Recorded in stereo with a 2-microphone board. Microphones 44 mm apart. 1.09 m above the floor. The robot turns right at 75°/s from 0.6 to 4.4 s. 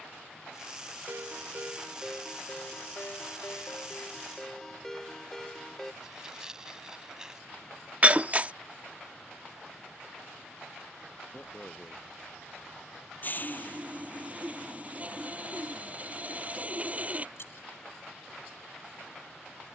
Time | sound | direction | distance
1.1 | a ringtone | 80° right | ?
6.0 | tearing paper | 15° right (ahead or behind) | ?
8.0 | breaking glass | 30° right (ahead or behind) | ?
11.3 | a rattle | 40° left (ahead or behind) | ?
13.4 | sawing | 30° right (ahead or behind) | ?
17.4 | keys jangling | 65° left (ahead or behind) | ?